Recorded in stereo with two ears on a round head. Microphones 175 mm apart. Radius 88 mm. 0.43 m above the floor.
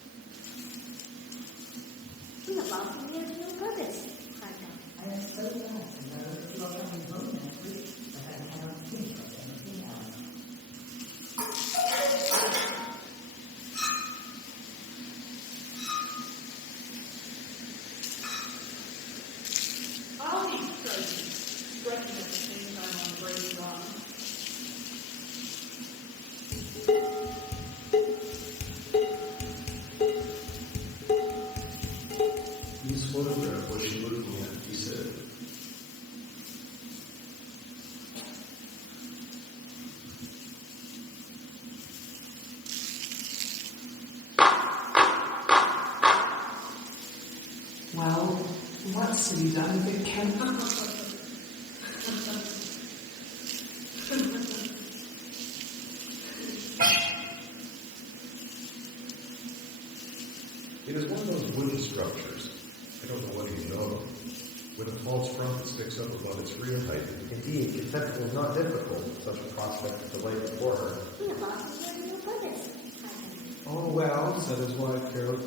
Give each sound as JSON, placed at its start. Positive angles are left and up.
{"t": 2.5, "sound": "a woman speaking", "side_deg": 15, "distance_m": 0.8}
{"t": 5.0, "sound": "a man speaking", "side_deg": -15, "distance_m": 3.0}
{"t": 11.4, "sound": "a chime", "side_deg": -20, "distance_m": 1.8}
{"t": 13.7, "sound": "a clink", "side_deg": 5, "distance_m": 1.9}
{"t": 20.2, "sound": "a woman speaking", "side_deg": -20, "distance_m": 1.0}
{"t": 26.5, "sound": "dishes clattering", "side_deg": 35, "distance_m": 0.6}
{"t": 32.8, "sound": "a man speaking", "side_deg": 25, "distance_m": 1.9}
{"t": 38.1, "sound": "a snare drum", "side_deg": 85, "distance_m": 2.5}
{"t": 44.4, "sound": "a clap", "side_deg": -5, "distance_m": 0.6}
{"t": 47.9, "sound": "a woman speaking", "side_deg": 25, "distance_m": 1.2}
{"t": 50.4, "sound": "laughter", "side_deg": 45, "distance_m": 1.8}
{"t": 56.8, "sound": "a guitar", "side_deg": -40, "distance_m": 1.2}
{"t": 60.9, "sound": "a man speaking", "side_deg": -50, "distance_m": 1.1}
{"t": 67.3, "sound": "a man speaking", "side_deg": 40, "distance_m": 1.2}
{"t": 71.2, "sound": "a woman speaking", "side_deg": -25, "distance_m": 1.1}
{"t": 73.7, "sound": "a man speaking", "side_deg": 25, "distance_m": 1.0}